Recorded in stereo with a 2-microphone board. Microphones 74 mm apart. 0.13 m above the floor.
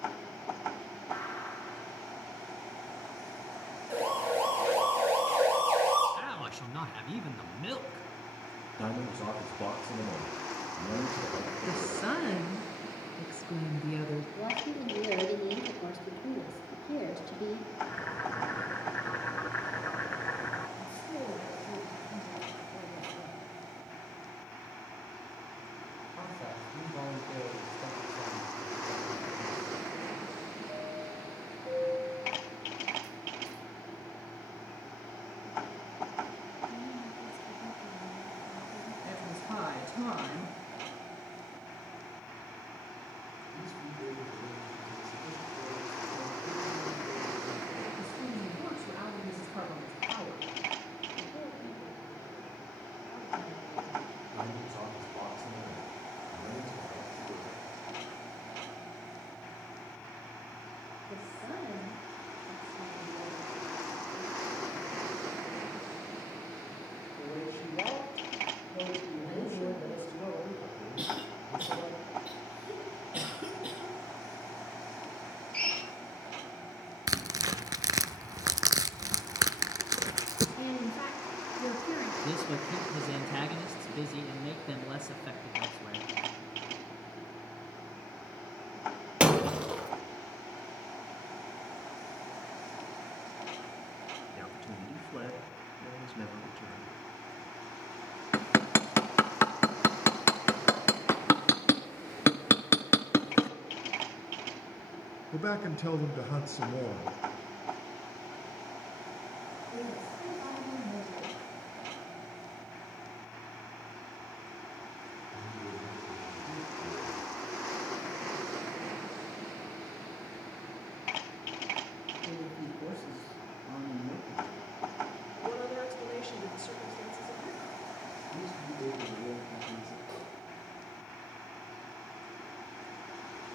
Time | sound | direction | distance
1.1 | a gunshot | 35° left (ahead or behind) | 3.5 m
3.9 | a siren | 30° right (ahead or behind) | 7 m
6.2 | a man speaking | centre (ahead or behind) | 1.0 m
8.8 | a man speaking | 20° left (ahead or behind) | 2.5 m
11.7 | a woman speaking | 15° left (ahead or behind) | 1.1 m
14.3 | a woman speaking | 65° left (ahead or behind) | 4.5 m
17.8 | boiling | 30° left (ahead or behind) | 1.4 m
20.8 | a man speaking | 20° left (ahead or behind) | 3 m
26.1 | a man speaking | 10° left (ahead or behind) | 7 m
30.7 | a chime | 35° right (ahead or behind) | 5.5 m
36.7 | a woman speaking | 50° left (ahead or behind) | 1.8 m
39.0 | a woman speaking | 35° right (ahead or behind) | 2 m
43.5 | a man speaking | 60° right (ahead or behind) | 5 m
48.0 | a woman speaking | 45° right (ahead or behind) | 8 m
51.3 | a woman speaking | 55° left (ahead or behind) | 5.5 m
54.3 | a man speaking | 75° right (ahead or behind) | 5.5 m
61.1 | a woman speaking | 50° right (ahead or behind) | 3.5 m
67.2 | a woman speaking | 35° left (ahead or behind) | 5 m
69.2 | a woman speaking | 30° left (ahead or behind) | 7 m
71.0 | a cough | 25° right (ahead or behind) | 3 m
75.5 | a drill | 20° left (ahead or behind) | 3 m
77.1 | tearing paper | 60° right (ahead or behind) | 0.5 m
80.6 | a woman speaking | 50° left (ahead or behind) | 1.7 m
82.2 | a man speaking | 15° right (ahead or behind) | 1.1 m
89.2 | breaking glass | 15° right (ahead or behind) | 2 m
94.3 | a man speaking | centre (ahead or behind) | 1.7 m
98.3 | hammering | 40° left (ahead or behind) | 0.6 m
105.3 | a man speaking | 40° left (ahead or behind) | 1.4 m
109.7 | a woman speaking | 75° right (ahead or behind) | 7.5 m
115.3 | a man speaking | 10° left (ahead or behind) | 6.5 m
122.2 | a man speaking | 55° right (ahead or behind) | 3.5 m
125.4 | a woman speaking | 15° left (ahead or behind) | 3 m
128.3 | a man speaking | 20° right (ahead or behind) | 9.5 m
130.1 | a snare drum | 65° right (ahead or behind) | 5.5 m